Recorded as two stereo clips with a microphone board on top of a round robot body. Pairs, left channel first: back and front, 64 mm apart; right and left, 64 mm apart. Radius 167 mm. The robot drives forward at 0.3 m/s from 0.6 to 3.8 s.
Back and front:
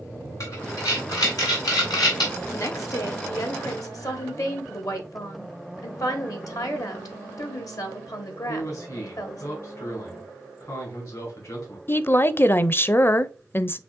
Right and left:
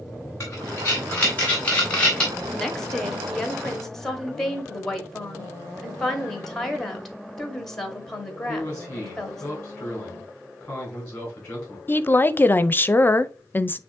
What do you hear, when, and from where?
0.4 s breathing: 140° right, 0.5 m; by 2.3 s 165° right, 0.9 m
2.5 s a woman speaking: 170° right, 1.0 m; by 9.4 s 175° right, 1.3 m
8.5 s a man speaking: 160° right, 2.5 m
11.9 s a woman speaking: 140° right, 0.5 m